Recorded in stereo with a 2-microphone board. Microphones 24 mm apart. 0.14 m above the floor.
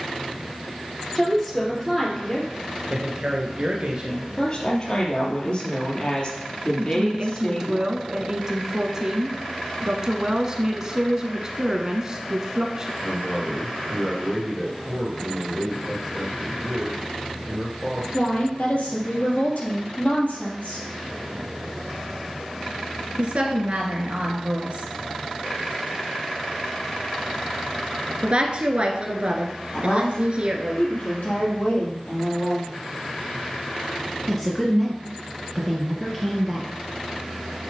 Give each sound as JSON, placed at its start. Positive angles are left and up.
{"t": 1.1, "sound": "a woman speaking", "side_deg": 15, "distance_m": 3.0}
{"t": 2.9, "sound": "a man speaking", "side_deg": -40, "distance_m": 2.5}
{"t": 4.4, "sound": "a woman speaking", "side_deg": 40, "distance_m": 3.5}
{"t": 6.8, "sound": "a woman speaking", "side_deg": -25, "distance_m": 1.2}
{"t": 13.0, "sound": "a man speaking", "side_deg": 5, "distance_m": 2.5}
{"t": 18.1, "sound": "a woman speaking", "side_deg": 65, "distance_m": 3.5}
{"t": 23.2, "sound": "a woman speaking", "side_deg": -55, "distance_m": 2.5}
{"t": 28.2, "sound": "a woman speaking", "side_deg": -45, "distance_m": 1.9}
{"t": 29.7, "sound": "a woman speaking", "side_deg": 70, "distance_m": 4.5}
{"t": 34.3, "sound": "a woman speaking", "side_deg": 15, "distance_m": 1.9}